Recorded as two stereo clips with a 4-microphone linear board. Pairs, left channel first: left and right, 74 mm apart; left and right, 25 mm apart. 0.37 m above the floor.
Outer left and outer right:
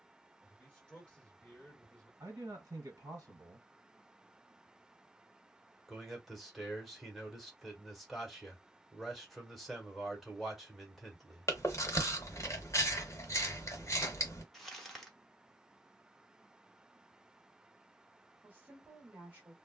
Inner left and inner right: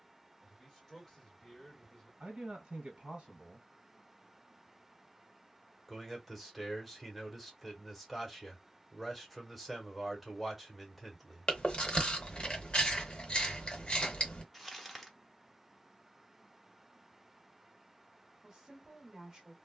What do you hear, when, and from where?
0.4 s a man speaking: 15° left (ahead or behind), 1.4 m
2.2 s a man speaking: 45° right (ahead or behind), 1.5 m
5.9 s a man speaking: centre (ahead or behind), 1.2 m
11.5 s chewing: 40° left (ahead or behind), 0.9 m
14.5 s crumpling: 5° left (ahead or behind), 0.8 m
18.4 s a woman speaking: 20° right (ahead or behind), 1.6 m